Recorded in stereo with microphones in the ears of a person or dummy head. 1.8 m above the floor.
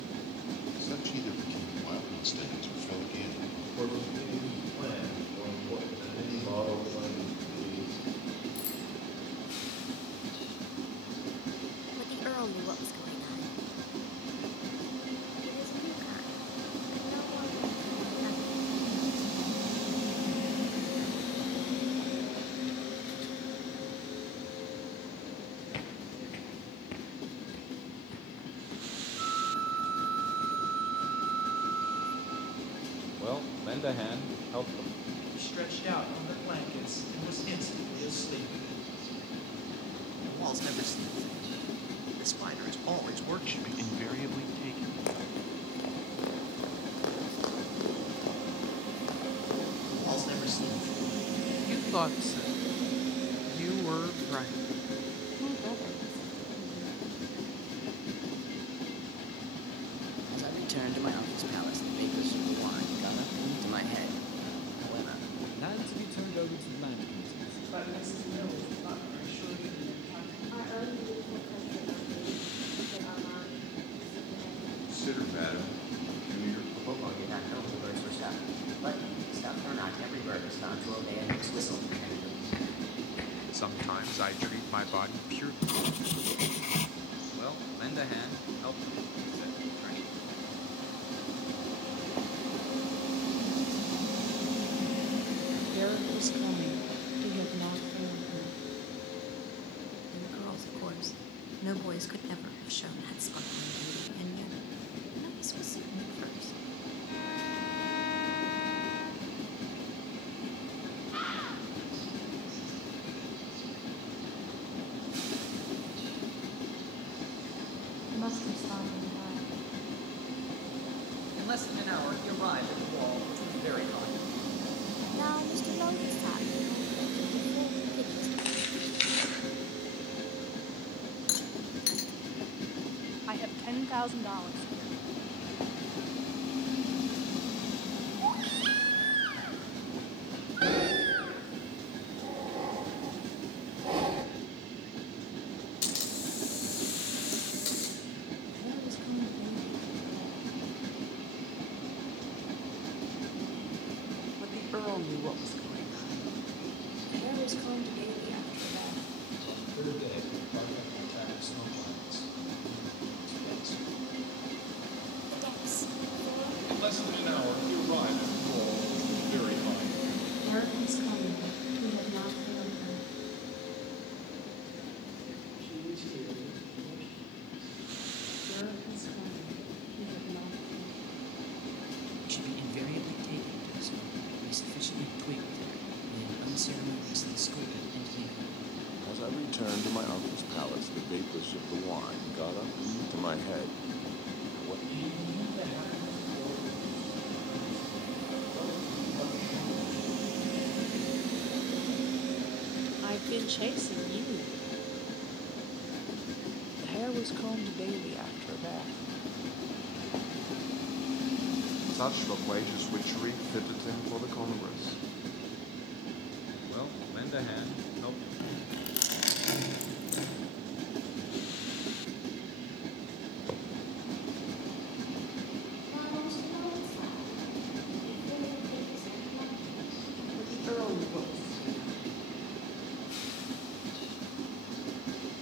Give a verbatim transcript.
Such either became wild mustangs or fell again. For the plan, more important than any model plane is. But the Earl knew what was going on. It is a new kind. No one Well, lend a hand, help them. He stretched out on the blankets and was instantly asleep. The walls never sleep. The spider is always work should be invariably taken. The walls never sleep. You thought so. You were right. My brother. As I returned to my uncle's palace, the bakers of the wine got up into my head. However, now to be turned over to the land committees. But Missus Mills is not very sure you can I own the little country of Consider, madam, your proposal. I did not know the birds were stuck. But, stuck or not, every bird is found to obey a mixed whistle. Sometimes I treat my body purely. Well, lend a hand, help them. Eric was coming. He had not found her. And the girls, of course. No boys could ever have shown that sparkling beauty, and yet, no, this was seen first. Must have started by. In less than an hour, he arrived at the wall, which was very hot. Now, Mister Logan's time. I have ten thousand dollars here. Earl knew what was going on. There was going to be the after that. For the day, cardiac attack of snow giants. The decks. In less than an hour, he arrived at the wall, which was very high. Eric was coming. He had not found her. She was here. Eric was coming. He had not found her. He should be invariably taken to the smoke. Sufficiently tweaked and unceremoniously scolded and healed. As I returned to my uncle's palace, the vapors of the wine got up into my head. What? I've been chasing you. The hair was combed daily after a bath. Such loquacious witchery fitted him for the Congress. Well, lend a hand. Nope.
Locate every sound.
0.8 s a man speaking: 15° left (ahead or behind), 3.5 m; by 3.7 s 45° left (ahead or behind), 4 m
3.8 s a man speaking: 15° right (ahead or behind), 7.5 m
8.6 s a bicycle bell: 85° left, 7.5 m
12.0 s a woman speaking: 60° left (ahead or behind), 0.6 m
15.4 s a woman speaking: 55° left (ahead or behind), 1.5 m
25.7 s footsteps: 25° left (ahead or behind), 2 m; by 28.9 s 35° left (ahead or behind), 4 m
29.2 s a flute: 55° right (ahead or behind), 2.5 m
33.2 s a man speaking: 5° right (ahead or behind), 1.0 m
35.3 s a man speaking: 45° left (ahead or behind), 4 m
40.3 s a man speaking: 70° right (ahead or behind), 2.0 m
43.4 s a man speaking: 10° left (ahead or behind), 1.0 m
45.1 s running footsteps: 50° left (ahead or behind), 3 m; by 49.6 s 75° left (ahead or behind), 6.5 m
49.9 s a man speaking: 85° left, 6 m
51.6 s a woman speaking: centre (ahead or behind), 0.7 m
55.4 s a woman speaking: 5° left (ahead or behind), 0.8 m
60.3 s a man speaking: 70° right (ahead or behind), 1.4 m
65.5 s a man speaking: 50° left (ahead or behind), 0.8 m
67.7 s a woman speaking: 20° right (ahead or behind), 9 m
70.5 s a woman speaking: 25° left (ahead or behind), 7 m
74.8 s a man speaking: 50° left (ahead or behind), 3 m
76.8 s a man speaking: 15° right (ahead or behind), 4.5 m
81.3 s footsteps: 15° left (ahead or behind), 2 m; by 84.5 s 10° left (ahead or behind), 3 m
83.5 s a man speaking: 55° left (ahead or behind), 0.7 m
85.6 s writing: 40° left (ahead or behind), 0.8 m
87.4 s a man speaking: 60° left (ahead or behind), 1.7 m
95.7 s a woman speaking: 55° right (ahead or behind), 1.6 m
100.1 s a woman speaking: 70° left (ahead or behind), 1.9 m
107.1 s a violin: 55° left (ahead or behind), 0.7 m
111.1 s a scream: 5° left (ahead or behind), 2.0 m
118.1 s a woman speaking: centre (ahead or behind), 3 m
121.3 s a man speaking: 45° right (ahead or behind), 3 m
125.2 s a woman speaking: 60° right (ahead or behind), 0.6 m
128.4 s tearing paper: 35° left (ahead or behind), 4 m
131.3 s a rattle: 60° left (ahead or behind), 0.7 m
133.3 s a woman speaking: 15° right (ahead or behind), 0.6 m
138.2 s a baby crying: 25° right (ahead or behind), 0.7 m
140.6 s breathing: 30° right (ahead or behind), 2 m
145.8 s a camera shutter: 70° left (ahead or behind), 8 m
148.5 s a woman speaking: 75° right (ahead or behind), 3 m
154.4 s a woman speaking: 15° right (ahead or behind), 1.7 m
157.1 s a woman speaking: 60° right (ahead or behind), 4.5 m
159.4 s a man speaking: 65° left (ahead or behind), 7 m
165.3 s a woman speaking: 70° right (ahead or behind), 2.5 m
166.7 s a man speaking: 55° right (ahead or behind), 5 m
170.4 s a woman speaking: 80° left, 4 m
175.6 s a man speaking: centre (ahead or behind), 5.5 m
178.5 s a woman speaking: 40° left (ahead or behind), 3 m
182.3 s a man speaking: 60° right (ahead or behind), 1.6 m
189.1 s a man speaking: 20° left (ahead or behind), 0.8 m
194.9 s a man speaking: 25° right (ahead or behind), 7.5 m
203.0 s a woman speaking: 30° right (ahead or behind), 1.6 m
206.8 s a woman speaking: centre (ahead or behind), 0.7 m
211.9 s a man speaking: 20° left (ahead or behind), 1.4 m
216.7 s a man speaking: 65° left (ahead or behind), 1.2 m
218.4 s dripping: 80° left, 4.5 m
223.5 s a thud: centre (ahead or behind), 1.8 m
225.9 s a woman speaking: 80° left, 8.5 m
230.4 s a woman speaking: 5° left (ahead or behind), 4 m